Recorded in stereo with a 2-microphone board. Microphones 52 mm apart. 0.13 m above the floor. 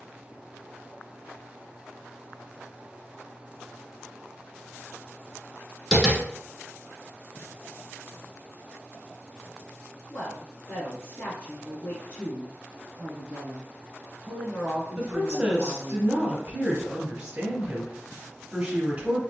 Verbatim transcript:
Well, that'll statue will wait too, and pulling her off. The princess did not appear to understand him, for she retorted,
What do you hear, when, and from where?
5.9 s tapping: centre (ahead or behind), 2.0 m
10.1 s a woman speaking: 35° left (ahead or behind), 1.6 m
15.0 s a woman speaking: 15° right (ahead or behind), 1.4 m